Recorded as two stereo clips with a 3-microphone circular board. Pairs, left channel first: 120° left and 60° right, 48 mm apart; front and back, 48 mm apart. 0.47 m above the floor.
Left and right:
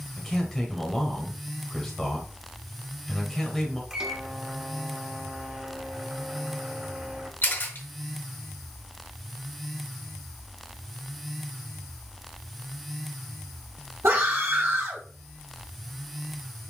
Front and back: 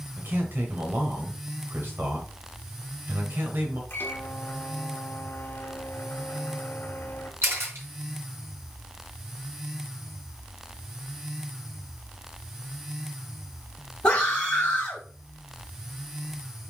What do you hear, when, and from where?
0.2 s a man speaking: 155° right, 2.5 m
3.9 s a microwave: 10° left, 1.5 m
7.4 s a camera shutter: 160° left, 3.5 m
14.0 s a scream: 55° right, 4 m